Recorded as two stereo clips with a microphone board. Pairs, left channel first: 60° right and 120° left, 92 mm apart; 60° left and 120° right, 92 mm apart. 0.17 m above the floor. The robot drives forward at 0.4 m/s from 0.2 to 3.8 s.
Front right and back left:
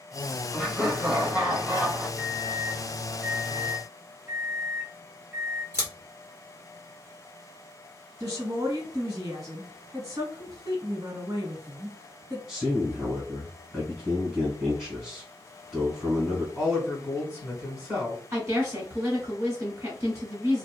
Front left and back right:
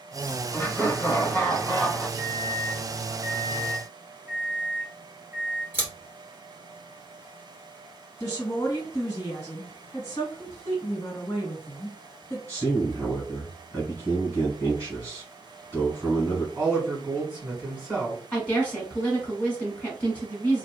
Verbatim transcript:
The sorority enthusiasm had so completely run away with him that... Soon, however, I became again anxious, though from another... Oliver Goldsmith himself. I dare say political wisdom crept into the reason.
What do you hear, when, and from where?
0.5 s laughter: 45° left, 1.5 m; by 2.1 s 110° left, 1.4 m
2.2 s a microwave: 170° right, 1.2 m; by 5.6 s 175° right, 1.8 m
5.7 s scissors: 175° left, 1.6 m
8.2 s a woman speaking: 105° left, 2 m
12.5 s a man speaking: 155° right, 1.8 m
16.6 s a woman speaking: 175° left, 1.7 m
18.3 s a woman speaking: 120° left, 1.5 m